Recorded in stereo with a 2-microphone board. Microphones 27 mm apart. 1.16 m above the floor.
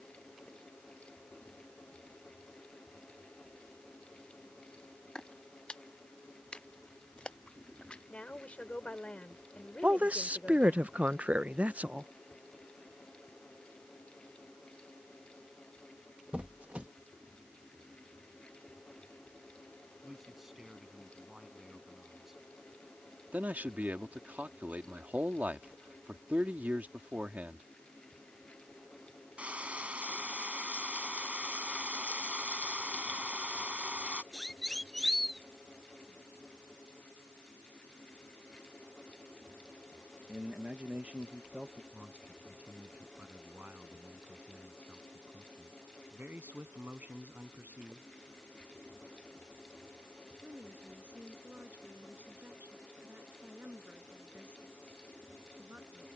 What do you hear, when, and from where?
5.2 s footsteps: 30° left (ahead or behind); by 8.0 s 40° left (ahead or behind)
8.1 s a woman speaking: 50° left (ahead or behind)
9.8 s a woman speaking: 55° right (ahead or behind)
16.3 s a squeak: 45° right (ahead or behind)
20.0 s a man speaking: 15° right (ahead or behind)
23.3 s a man speaking: 75° right (ahead or behind)
29.4 s frying: 50° right (ahead or behind)
34.3 s a siren: 15° left (ahead or behind)
40.3 s a man speaking: 65° right (ahead or behind)
41.9 s a man speaking: 85° right
46.1 s a man speaking: 90° right
50.4 s a woman speaking: 85° right